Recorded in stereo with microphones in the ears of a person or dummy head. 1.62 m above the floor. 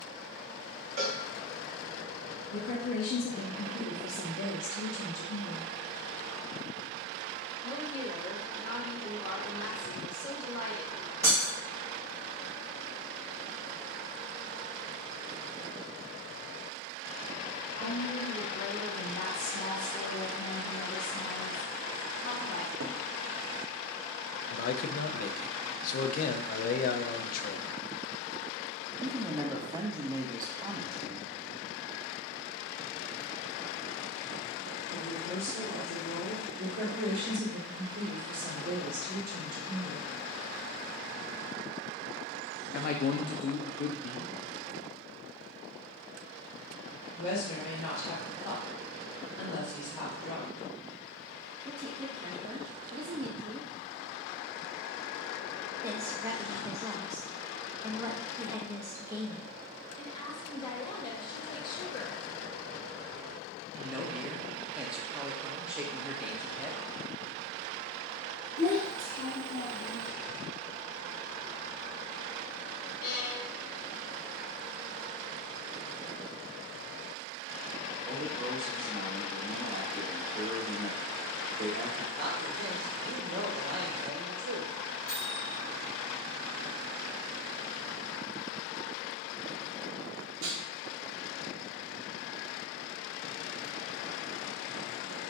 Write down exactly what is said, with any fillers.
The preparations have been completed for some days to return to England. Lord Miller, now you are the Massey, is so delighted. I knew you were greater than that small story of man from other smiles. How high? But I could not make it, so again I lay out on the trail. You can remember friends and neighbors promised me. For the reversal of the world, the preparations have been completed for some days to return to England. Am I going to do a good deed? Wesner may not have the cup, unless he's half drunk. We'll take good care of her. What does he need to do? This rapidly presents, and what could Agnes gain? And asking Diana if she'd like sugar. No, dear, answered Polychrome, shaking her dainty head. Let's have one. All the roses now were more active and clearer than ever. They acted. Doctor Vince, you know that I am telling the truth.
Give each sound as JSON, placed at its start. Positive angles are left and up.
{"t": 1.0, "sound": "a cowbell", "side_deg": -45, "distance_m": 0.9}
{"t": 2.5, "sound": "a woman speaking", "side_deg": 80, "distance_m": 1.0}
{"t": 7.6, "sound": "a woman speaking", "side_deg": 25, "distance_m": 2.0}
{"t": 11.2, "sound": "breaking glass", "side_deg": -10, "distance_m": 1.6}
{"t": 17.8, "sound": "a woman speaking", "side_deg": 45, "distance_m": 1.8}
{"t": 22.8, "sound": "a cupboard door", "side_deg": -80, "distance_m": 0.6}
{"t": 24.5, "sound": "a man speaking", "side_deg": 50, "distance_m": 0.5}
{"t": 29.0, "sound": "a man speaking", "side_deg": -15, "distance_m": 0.7}
{"t": 34.9, "sound": "a woman speaking", "side_deg": 75, "distance_m": 1.8}
{"t": 36.6, "sound": "a woman speaking", "side_deg": -80, "distance_m": 1.9}
{"t": 42.7, "sound": "a man speaking", "side_deg": 55, "distance_m": 0.6}
{"t": 47.1, "sound": "a woman speaking", "side_deg": 70, "distance_m": 2.0}
{"t": 51.6, "sound": "a woman speaking", "side_deg": -30, "distance_m": 0.7}
{"t": 55.8, "sound": "a woman speaking", "side_deg": -15, "distance_m": 0.7}
{"t": 60.0, "sound": "a woman speaking", "side_deg": 30, "distance_m": 1.0}
{"t": 63.7, "sound": "a man speaking", "side_deg": -5, "distance_m": 0.9}
{"t": 68.6, "sound": "a child speaking", "side_deg": -50, "distance_m": 1.2}
{"t": 73.0, "sound": "a violin", "side_deg": 55, "distance_m": 1.2}
{"t": 78.0, "sound": "a man speaking", "side_deg": -45, "distance_m": 1.4}
{"t": 82.2, "sound": "a man speaking", "side_deg": -65, "distance_m": 1.0}
{"t": 85.1, "sound": "a microwave", "side_deg": 45, "distance_m": 1.0}
{"t": 90.4, "sound": "a snare drum", "side_deg": -80, "distance_m": 1.0}